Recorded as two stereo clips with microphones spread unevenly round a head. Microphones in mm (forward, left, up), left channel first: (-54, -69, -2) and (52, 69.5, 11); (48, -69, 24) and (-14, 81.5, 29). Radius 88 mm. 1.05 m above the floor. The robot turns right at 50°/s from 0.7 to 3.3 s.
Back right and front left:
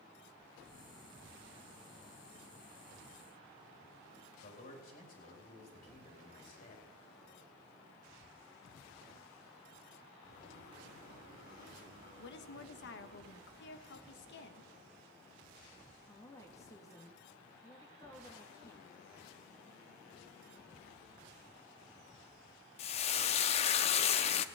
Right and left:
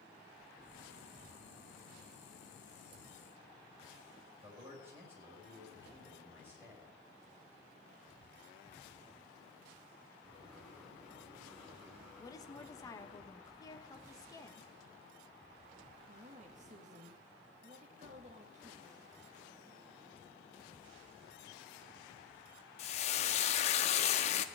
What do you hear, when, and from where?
4.4 s a man speaking: 170° right, 4 m
10.2 s writing: 160° right, 6.5 m
12.2 s a woman speaking: 135° right, 1.2 m
16.1 s a woman speaking: 160° left, 1.4 m
22.8 s frying: 90° right, 0.5 m